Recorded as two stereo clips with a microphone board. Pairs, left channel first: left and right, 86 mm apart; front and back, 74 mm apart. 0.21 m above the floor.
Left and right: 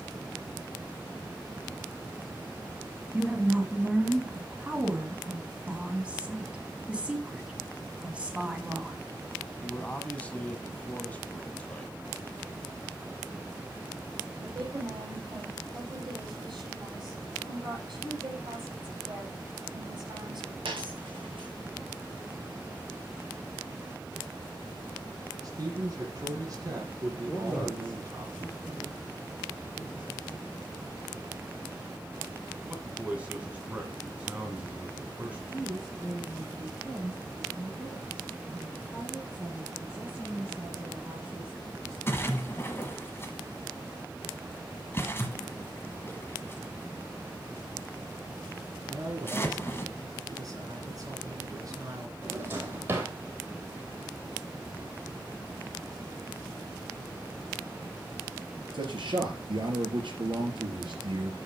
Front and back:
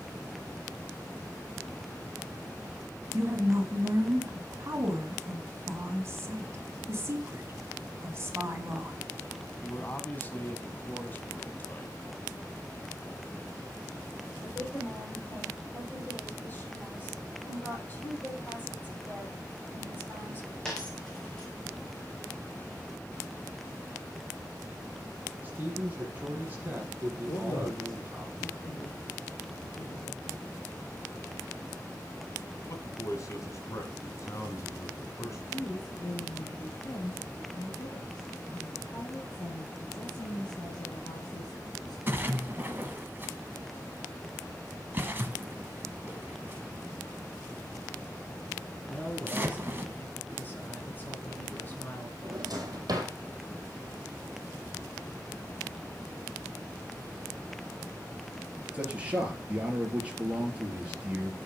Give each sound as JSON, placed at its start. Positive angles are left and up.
{"t": 3.1, "sound": "a woman speaking", "azimuth_deg": -160, "distance_m": 2.0}
{"t": 9.6, "sound": "a man speaking", "azimuth_deg": 35, "distance_m": 1.2}
{"t": 14.4, "sound": "a woman speaking", "azimuth_deg": -65, "distance_m": 6.0}
{"t": 20.6, "sound": "a dropped coin", "azimuth_deg": -80, "distance_m": 3.5}
{"t": 25.4, "sound": "a man speaking", "azimuth_deg": -125, "distance_m": 2.5}
{"t": 27.3, "sound": "a man speaking", "azimuth_deg": 5, "distance_m": 4.5}
{"t": 32.7, "sound": "a man speaking", "azimuth_deg": -20, "distance_m": 2.5}
{"t": 35.5, "sound": "a woman speaking", "azimuth_deg": -15, "distance_m": 4.0}
{"t": 42.1, "sound": "a splash", "azimuth_deg": 135, "distance_m": 1.4}
{"t": 48.9, "sound": "a man speaking", "azimuth_deg": -60, "distance_m": 3.0}
{"t": 52.2, "sound": "a drawer", "azimuth_deg": -150, "distance_m": 2.5}
{"t": 58.7, "sound": "a man speaking", "azimuth_deg": -110, "distance_m": 3.5}